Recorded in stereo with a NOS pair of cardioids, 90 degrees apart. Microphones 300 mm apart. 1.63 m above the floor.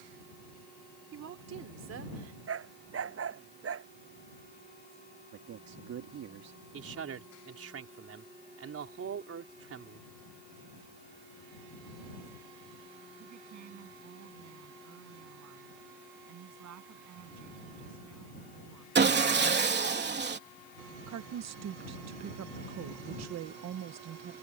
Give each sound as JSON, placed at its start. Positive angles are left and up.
{"t": 1.1, "sound": "a woman speaking", "azimuth_deg": -60}
{"t": 2.5, "sound": "a dog barking", "azimuth_deg": -50}
{"t": 5.3, "sound": "a man speaking", "azimuth_deg": -65}
{"t": 6.7, "sound": "a man speaking", "azimuth_deg": -50}
{"t": 13.2, "sound": "a woman speaking", "azimuth_deg": -70}
{"t": 18.9, "sound": "sawing", "azimuth_deg": -35}
{"t": 21.1, "sound": "a woman speaking", "azimuth_deg": -65}